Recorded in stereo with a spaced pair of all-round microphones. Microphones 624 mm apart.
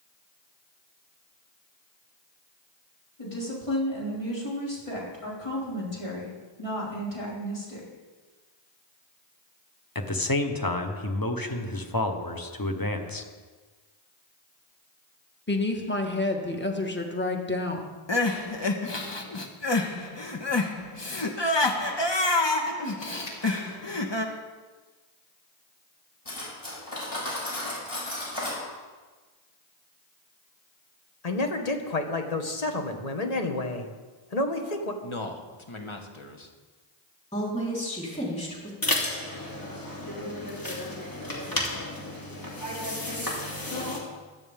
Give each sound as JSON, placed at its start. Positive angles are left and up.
{"t": 3.2, "sound": "a woman speaking", "side_deg": 60, "distance_m": 5.5}
{"t": 9.9, "sound": "a man speaking", "side_deg": 35, "distance_m": 1.3}
{"t": 15.5, "sound": "a woman speaking", "side_deg": 15, "distance_m": 1.6}
{"t": 18.1, "sound": "crying", "side_deg": 40, "distance_m": 1.4}
{"t": 23.2, "sound": "a finger snap", "side_deg": 85, "distance_m": 2.5}
{"t": 26.2, "sound": "cutlery clinking", "side_deg": 45, "distance_m": 5.0}
{"t": 31.2, "sound": "a man speaking", "side_deg": 85, "distance_m": 1.8}
{"t": 35.0, "sound": "a man speaking", "side_deg": 50, "distance_m": 1.8}
{"t": 37.3, "sound": "a woman speaking", "side_deg": 10, "distance_m": 4.0}
{"t": 38.8, "sound": "dishes clattering", "side_deg": 35, "distance_m": 3.0}